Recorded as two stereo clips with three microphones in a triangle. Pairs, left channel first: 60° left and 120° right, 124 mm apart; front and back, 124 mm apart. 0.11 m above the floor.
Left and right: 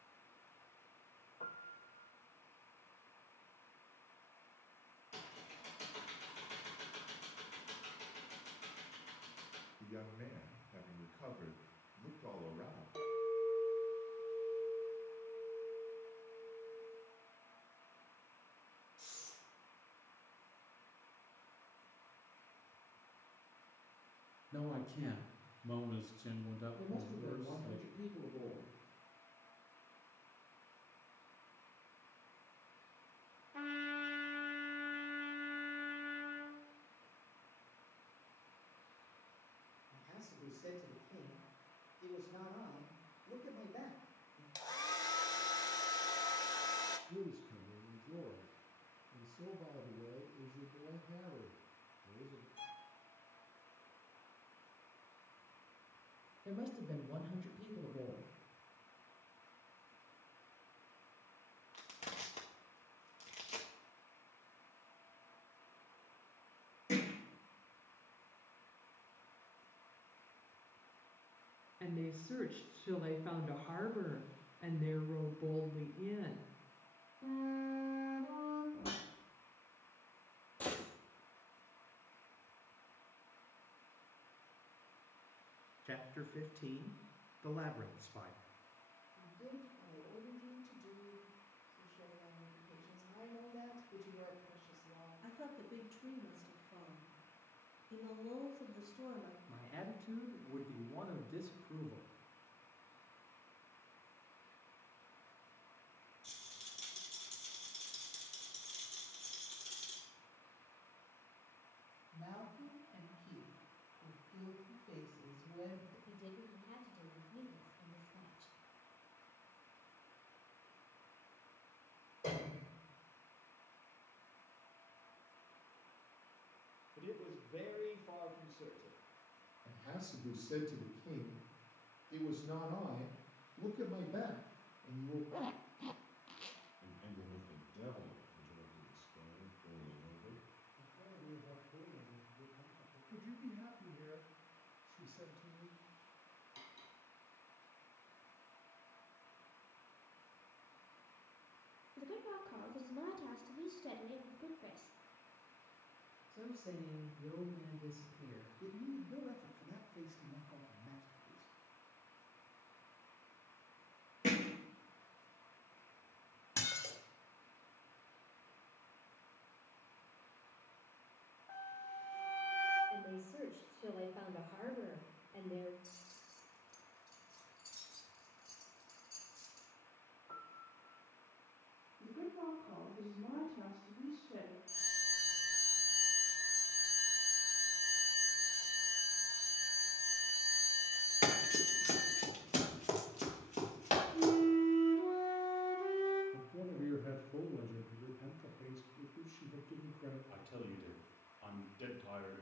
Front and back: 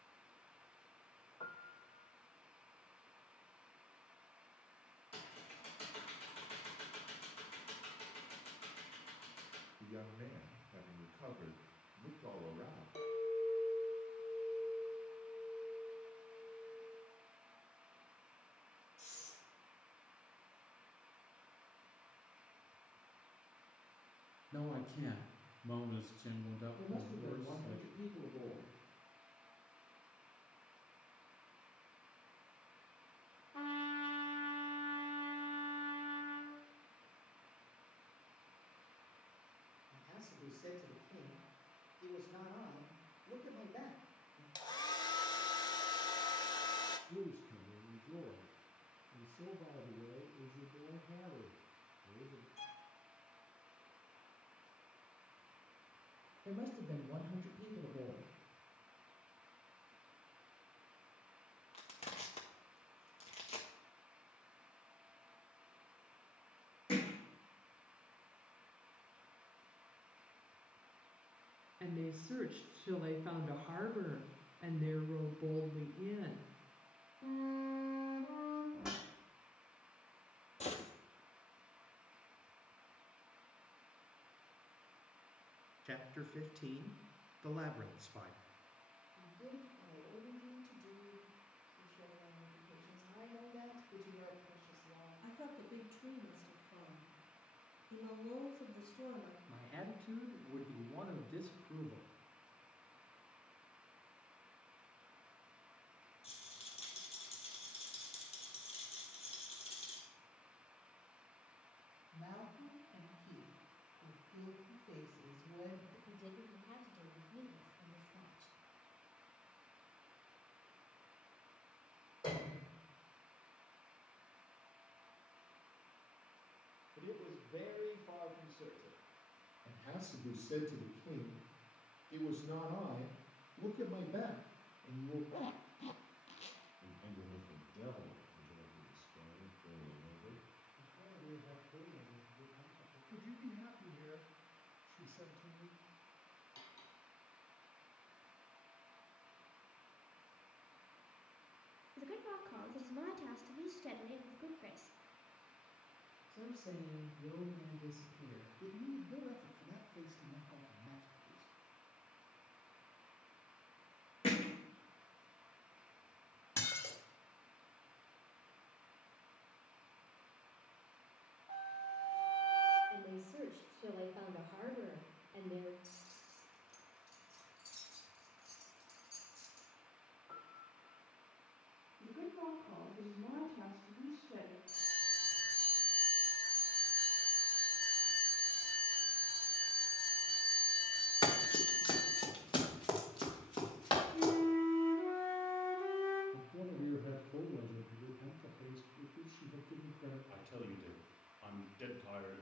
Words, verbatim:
The young man, having recovered, looked all around. No, I can't. Mona's chin went up There must have been one hundred hoarsely. people aboard. And Asadou said to the king, "It was not I. Look at my back." Who is coming is Lord. And so, by the way, is your boy Harry. There's a... There must have been one hundred people aboard. And they searched till they found a harbor, and there rowed boldly in. Chapter fifteen, The Labyrinth Spider. You did what I ordered you to do, said Chauvelin with impatience. I know that, but you are precious long. I thought the big tree must have fallen. In the lull of the storm, I... My attitude would be one of disapproval. Malcolm and Keith, with guilty faces, went... He did what he had to do with needles and dispatched. But it was very far from certain. And Asadou said to the king, "It was not I. Look at my back, and you will..." "An angle with the devil," interrupted the spider, boiling over. The poor dear had told us that you would come to her. "Would you be happy here?" she said to me. "For the great rock calls, it is my task to lead steadily and with good grace." Some saying the old man disappeared. It needed no effort for that face to knock off a masterpiece. And they searched till they found a harbor, and there... For the great rock calls, it is my task to lead steadily. Guinevere had told Ledger to repent the haste with which she had given credit. "I tell you, Dick, I'm dead tired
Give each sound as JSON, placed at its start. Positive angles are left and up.
{"t": 1.4, "sound": "a piano", "azimuth_deg": 55, "distance_m": 0.9}
{"t": 5.1, "sound": "typing on a keyboard", "azimuth_deg": 40, "distance_m": 4.0}
{"t": 9.8, "sound": "a man speaking", "azimuth_deg": 130, "distance_m": 1.6}
{"t": 12.9, "sound": "a clink", "azimuth_deg": -20, "distance_m": 2.5}
{"t": 19.0, "sound": "breathing", "azimuth_deg": 10, "distance_m": 3.5}
{"t": 24.5, "sound": "a man speaking", "azimuth_deg": 35, "distance_m": 1.2}
{"t": 26.8, "sound": "a woman speaking", "azimuth_deg": 40, "distance_m": 5.0}
{"t": 33.5, "sound": "a trumpet", "azimuth_deg": -40, "distance_m": 1.4}
{"t": 39.9, "sound": "a man speaking", "azimuth_deg": 55, "distance_m": 4.0}
{"t": 44.5, "sound": "a hair dryer", "azimuth_deg": 25, "distance_m": 0.6}
{"t": 47.1, "sound": "a man speaking", "azimuth_deg": -70, "distance_m": 1.6}
{"t": 52.6, "sound": "a violin", "azimuth_deg": 20, "distance_m": 1.3}
{"t": 56.5, "sound": "a woman speaking", "azimuth_deg": 170, "distance_m": 1.2}
{"t": 61.7, "sound": "crushing", "azimuth_deg": 35, "distance_m": 1.3}
{"t": 66.9, "sound": "hammering", "azimuth_deg": 40, "distance_m": 4.5}
{"t": 71.8, "sound": "a woman speaking", "azimuth_deg": 120, "distance_m": 1.1}
{"t": 77.2, "sound": "a flute", "azimuth_deg": -45, "distance_m": 1.5}
{"t": 78.7, "sound": "a whoosh", "azimuth_deg": 95, "distance_m": 1.7}
{"t": 80.6, "sound": "a gunshot", "azimuth_deg": -15, "distance_m": 0.9}
{"t": 85.8, "sound": "a man speaking", "azimuth_deg": 100, "distance_m": 1.1}
{"t": 89.2, "sound": "a woman speaking", "azimuth_deg": 55, "distance_m": 4.5}
{"t": 95.2, "sound": "a woman speaking", "azimuth_deg": 10, "distance_m": 2.5}
{"t": 99.5, "sound": "a man speaking", "azimuth_deg": 65, "distance_m": 1.3}
{"t": 106.2, "sound": "a rattle", "azimuth_deg": -25, "distance_m": 2.5}
{"t": 112.1, "sound": "a woman speaking", "azimuth_deg": 20, "distance_m": 4.0}
{"t": 116.1, "sound": "a woman speaking", "azimuth_deg": 80, "distance_m": 2.5}
{"t": 122.2, "sound": "a piano", "azimuth_deg": 55, "distance_m": 4.5}
{"t": 127.0, "sound": "a man speaking", "azimuth_deg": 40, "distance_m": 2.0}
{"t": 129.7, "sound": "a man speaking", "azimuth_deg": 5, "distance_m": 3.0}
{"t": 135.3, "sound": "a zipper", "azimuth_deg": -20, "distance_m": 0.6}
{"t": 136.8, "sound": "a man speaking", "azimuth_deg": 45, "distance_m": 3.0}
{"t": 140.8, "sound": "a man speaking", "azimuth_deg": 50, "distance_m": 4.0}
{"t": 143.1, "sound": "a man speaking", "azimuth_deg": -65, "distance_m": 1.5}
{"t": 146.6, "sound": "cutlery clinking", "azimuth_deg": -55, "distance_m": 2.0}
{"t": 152.0, "sound": "a woman speaking", "azimuth_deg": 90, "distance_m": 1.5}
{"t": 156.3, "sound": "a woman speaking", "azimuth_deg": -45, "distance_m": 2.0}
{"t": 158.6, "sound": "a man speaking", "azimuth_deg": 25, "distance_m": 1.4}
{"t": 164.2, "sound": "hammering", "azimuth_deg": 45, "distance_m": 3.5}
{"t": 166.6, "sound": "dishes clattering", "azimuth_deg": 35, "distance_m": 0.8}
{"t": 171.5, "sound": "a flute", "azimuth_deg": -10, "distance_m": 1.5}
{"t": 172.9, "sound": "a woman speaking", "azimuth_deg": 120, "distance_m": 1.9}
{"t": 175.8, "sound": "keys jangling", "azimuth_deg": -55, "distance_m": 3.0}
{"t": 180.3, "sound": "a piano", "azimuth_deg": 110, "distance_m": 1.0}
{"t": 182.0, "sound": "a woman speaking", "azimuth_deg": 25, "distance_m": 4.5}
{"t": 184.7, "sound": "a bell", "azimuth_deg": 50, "distance_m": 3.5}
{"t": 191.2, "sound": "running footsteps", "azimuth_deg": 50, "distance_m": 1.5}
{"t": 194.1, "sound": "a flute", "azimuth_deg": 65, "distance_m": 1.9}
{"t": 196.3, "sound": "a man speaking", "azimuth_deg": 10, "distance_m": 1.6}
{"t": 200.3, "sound": "a man speaking", "azimuth_deg": 80, "distance_m": 2.5}